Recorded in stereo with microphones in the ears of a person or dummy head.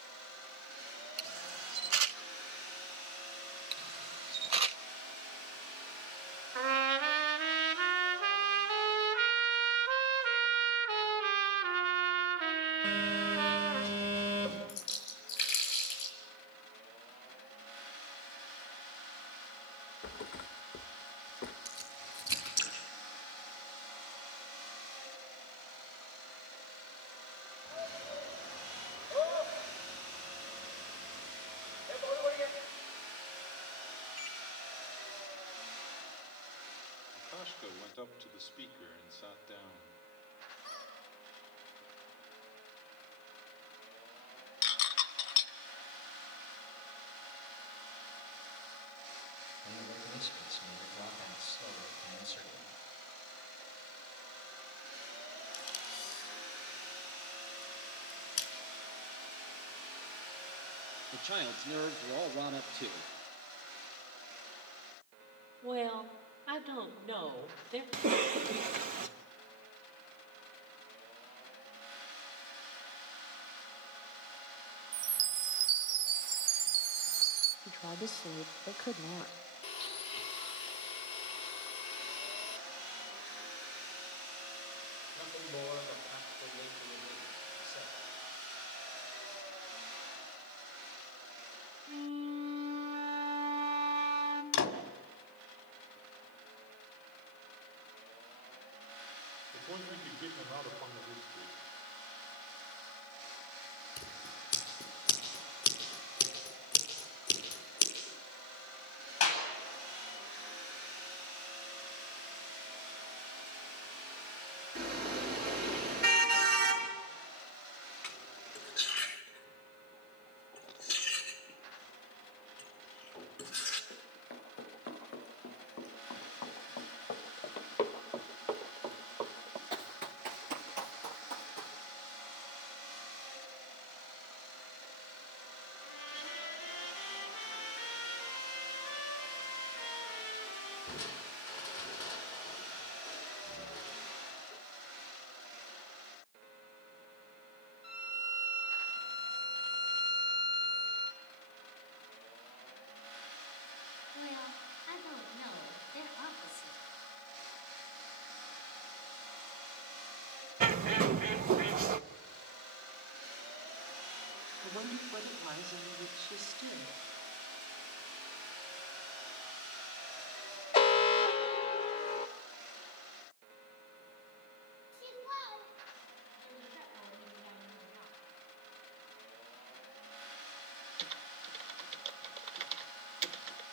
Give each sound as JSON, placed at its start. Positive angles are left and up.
{"t": 1.2, "sound": "a camera shutter", "side_deg": -70, "distance_m": 1.4}
{"t": 3.7, "sound": "a camera shutter", "side_deg": -30, "distance_m": 0.6}
{"t": 6.5, "sound": "a trumpet", "side_deg": -65, "distance_m": 2.5}
{"t": 12.8, "sound": "a phone buzzing", "side_deg": -10, "distance_m": 3.5}
{"t": 14.7, "sound": "a splash", "side_deg": 55, "distance_m": 6.5}
{"t": 20.0, "sound": "a thud", "side_deg": 50, "distance_m": 0.6}
{"t": 21.6, "sound": "a crack", "side_deg": -20, "distance_m": 4.0}
{"t": 27.6, "sound": "a shout", "side_deg": 0, "distance_m": 4.5}
{"t": 34.2, "sound": "a microwave", "side_deg": -65, "distance_m": 4.0}
{"t": 37.1, "sound": "a man speaking", "side_deg": 10, "distance_m": 2.0}
{"t": 40.6, "sound": "a squeak", "side_deg": 30, "distance_m": 4.0}
{"t": 44.6, "sound": "dishes clattering", "side_deg": 65, "distance_m": 0.7}
{"t": 49.6, "sound": "a man speaking", "side_deg": 30, "distance_m": 5.0}
{"t": 55.5, "sound": "tape being pulled", "side_deg": 45, "distance_m": 4.5}
{"t": 61.1, "sound": "a man speaking", "side_deg": -50, "distance_m": 0.6}
{"t": 65.6, "sound": "a woman speaking", "side_deg": -45, "distance_m": 3.0}
{"t": 67.9, "sound": "a cough", "side_deg": -45, "distance_m": 0.9}
{"t": 74.9, "sound": "a chime", "side_deg": -70, "distance_m": 1.0}
{"t": 77.7, "sound": "a woman speaking", "side_deg": 20, "distance_m": 0.6}
{"t": 79.6, "sound": "a blender", "side_deg": 30, "distance_m": 1.1}
{"t": 85.2, "sound": "a man speaking", "side_deg": 30, "distance_m": 5.0}
{"t": 91.9, "sound": "a flute", "side_deg": -35, "distance_m": 1.1}
{"t": 94.5, "sound": "a door slam", "side_deg": 60, "distance_m": 1.8}
{"t": 99.5, "sound": "a man speaking", "side_deg": -45, "distance_m": 3.5}
{"t": 104.0, "sound": "scissors", "side_deg": 20, "distance_m": 4.5}
{"t": 109.2, "sound": "a clap", "side_deg": 40, "distance_m": 8.0}
{"t": 114.8, "sound": "a car horn", "side_deg": -50, "distance_m": 6.0}
{"t": 118.0, "sound": "cutlery clinking", "side_deg": 5, "distance_m": 2.0}
{"t": 123.9, "sound": "running footsteps", "side_deg": 55, "distance_m": 5.5}
{"t": 129.7, "sound": "running footsteps", "side_deg": -15, "distance_m": 1.2}
{"t": 135.8, "sound": "a trumpet", "side_deg": 45, "distance_m": 7.0}
{"t": 140.9, "sound": "crushing", "side_deg": 20, "distance_m": 1.9}
{"t": 147.8, "sound": "a violin", "side_deg": -25, "distance_m": 0.9}
{"t": 154.1, "sound": "a woman speaking", "side_deg": 50, "distance_m": 3.0}
{"t": 160.6, "sound": "a bird", "side_deg": -45, "distance_m": 0.5}
{"t": 164.6, "sound": "a woman speaking", "side_deg": -80, "distance_m": 2.5}
{"t": 170.7, "sound": "an alarm", "side_deg": 25, "distance_m": 0.7}
{"t": 174.9, "sound": "a child speaking", "side_deg": -10, "distance_m": 5.5}
{"t": 176.4, "sound": "a woman speaking", "side_deg": -30, "distance_m": 8.0}
{"t": 181.0, "sound": "typing on a keyboard", "side_deg": -35, "distance_m": 0.8}